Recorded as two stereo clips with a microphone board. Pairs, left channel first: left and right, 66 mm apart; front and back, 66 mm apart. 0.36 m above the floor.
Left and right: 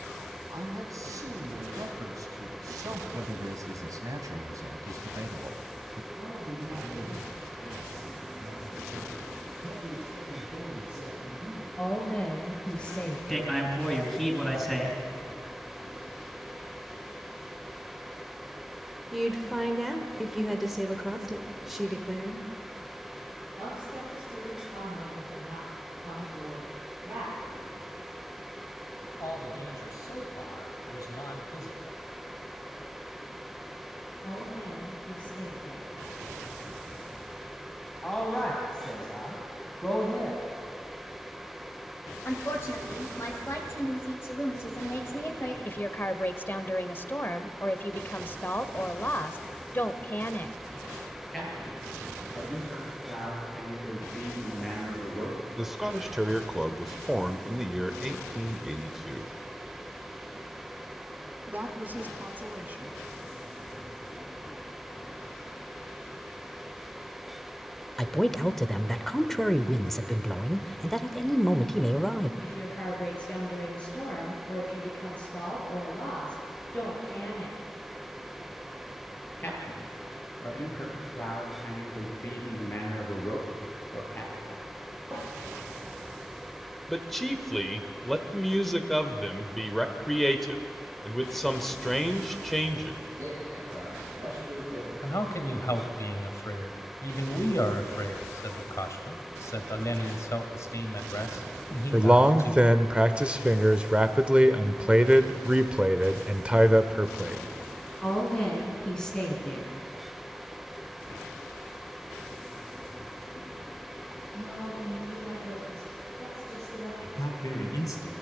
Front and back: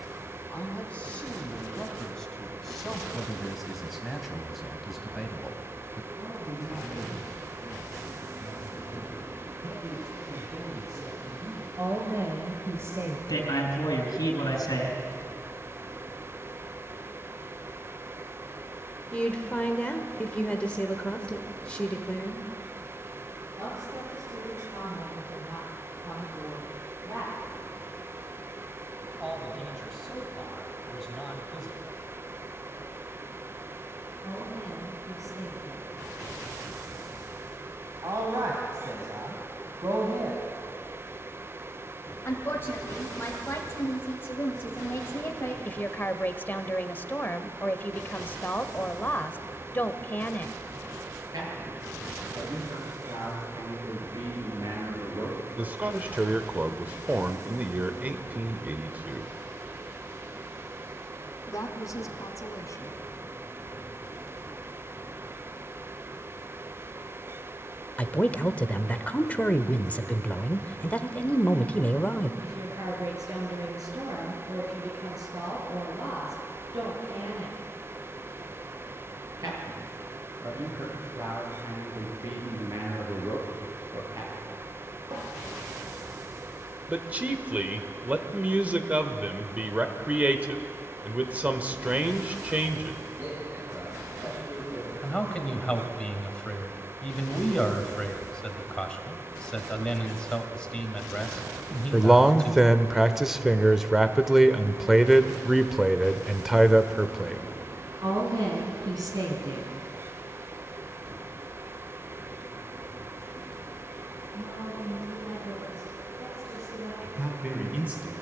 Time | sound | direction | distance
0.5 | a man speaking | 65° right | 3.5 m
3.1 | a man speaking | 90° right | 1.9 m
6.2 | a man speaking | 160° right | 4 m
11.8 | a woman speaking | 155° left | 2 m
13.3 | a man speaking | straight ahead | 4.5 m
19.1 | a woman speaking | 10° right | 1.4 m
23.6 | a woman speaking | 160° right | 9.5 m
29.2 | a man speaking | 95° left | 2.5 m
34.2 | a woman speaking | 150° left | 4 m
38.0 | a man speaking | 165° left | 3 m
42.2 | a woman speaking | 45° left | 2.5 m
45.6 | a woman speaking | 45° left | 1.0 m
51.3 | a man speaking | 175° left | 7.5 m
55.6 | a man speaking | 165° right | 0.9 m
61.5 | a woman speaking | 30° right | 2.5 m
68.0 | a man speaking | 10° left | 0.8 m
72.4 | a woman speaking | 160° left | 7 m
79.4 | a man speaking | 150° left | 5.5 m
85.1 | a cupboard door | 155° right | 5.5 m
86.9 | a man speaking | 175° left | 1.2 m
93.2 | a man speaking | 125° right | 8.5 m
95.0 | a man speaking | 70° left | 2.0 m
101.9 | a man speaking | 110° right | 0.8 m
108.0 | a woman speaking | 170° left | 4 m
114.3 | a woman speaking | straight behind | 7 m
117.0 | a man speaking | 115° left | 4 m